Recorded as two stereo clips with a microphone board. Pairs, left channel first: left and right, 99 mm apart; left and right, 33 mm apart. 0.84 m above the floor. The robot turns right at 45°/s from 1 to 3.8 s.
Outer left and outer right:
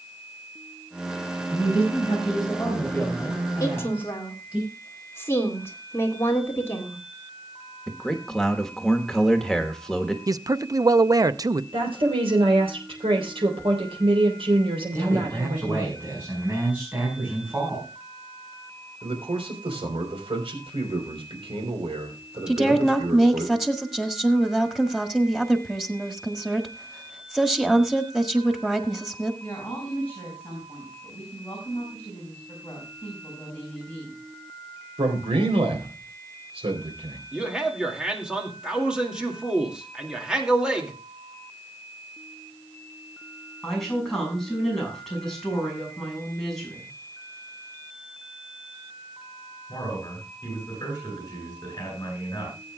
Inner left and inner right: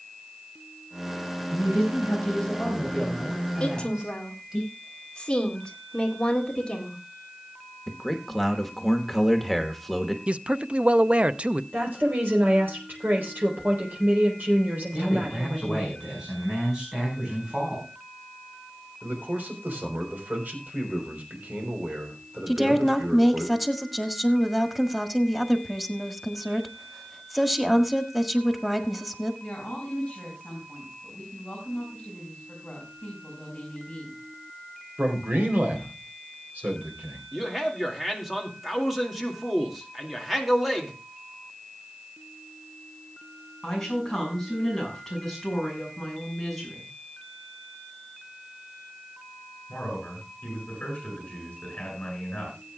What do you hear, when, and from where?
1.5 s a woman speaking: 95° left, 4.5 m; by 4.6 s 165° right, 4.5 m
3.6 s a woman speaking: 35° left (ahead or behind), 2 m; by 7.0 s 25° left (ahead or behind), 2 m
7.9 s a man speaking: 5° left (ahead or behind), 1.2 m
10.3 s a man speaking: 40° right (ahead or behind), 0.5 m
11.7 s a woman speaking: 75° right (ahead or behind), 3.5 m
14.9 s a man speaking: 20° right (ahead or behind), 5 m
19.0 s a man speaking: 75° right (ahead or behind), 3.5 m
22.5 s a woman speaking: 5° right (ahead or behind), 1.6 m
29.4 s a woman speaking: 20° left (ahead or behind), 5 m
35.0 s a man speaking: 80° right, 3.5 m
37.3 s a man speaking: 10° right (ahead or behind), 2 m
43.6 s a woman speaking: centre (ahead or behind), 6.5 m
49.7 s a man speaking: 35° left (ahead or behind), 8.5 m